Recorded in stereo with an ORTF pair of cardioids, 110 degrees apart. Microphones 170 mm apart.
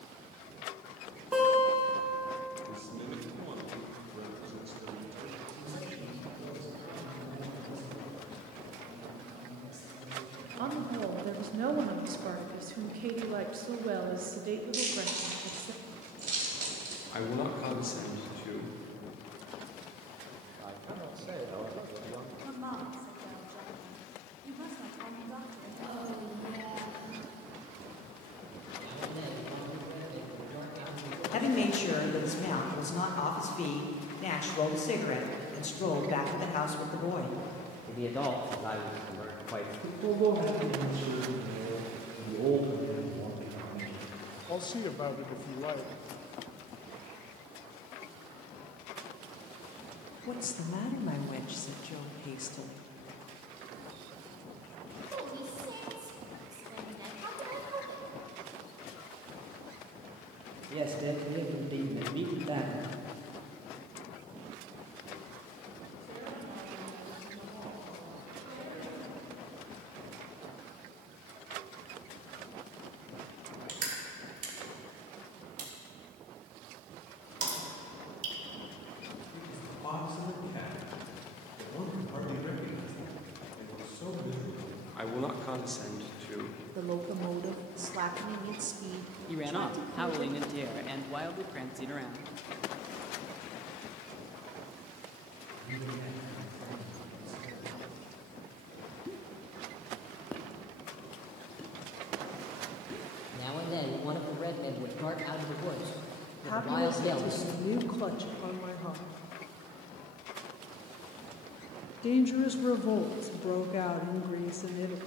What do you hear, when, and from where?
1.3 s a guitar: 5° right, 2.5 m
2.6 s a man speaking: 35° right, 1.3 m
5.5 s a man speaking: 40° right, 3.5 m
10.6 s a woman speaking: 55° right, 0.8 m
14.7 s chewing: 50° right, 2 m
17.1 s a man speaking: 65° left, 1.1 m
20.6 s a man speaking: 25° right, 0.8 m
22.4 s a woman speaking: 15° right, 1.3 m
25.8 s a woman speaking: 35° right, 1.3 m
28.7 s a man speaking: 50° right, 2 m
31.3 s a man speaking: 45° left, 1.1 m
37.9 s a man speaking: 10° left, 0.7 m
39.8 s a man speaking: 55° right, 1.1 m
44.5 s a man speaking: 25° left, 0.5 m
50.3 s a woman speaking: 55° left, 0.7 m
55.1 s a woman speaking: 25° right, 1.2 m
60.7 s a man speaking: 30° right, 1.1 m
66.0 s a woman speaking: 40° right, 3 m
73.7 s crushing: 55° right, 2.0 m
79.3 s a man speaking: 25° left, 2 m
85.0 s a man speaking: straight ahead, 0.9 m
86.8 s a woman speaking: 50° right, 0.6 m
89.3 s a man speaking: straight ahead, 0.5 m
95.6 s a man speaking: 70° right, 1.6 m
99.0 s a pop: 5° left, 0.7 m
103.3 s a man speaking: 20° left, 1.0 m
106.4 s a woman speaking: 25° left, 0.7 m
112.0 s a woman speaking: 35° left, 0.6 m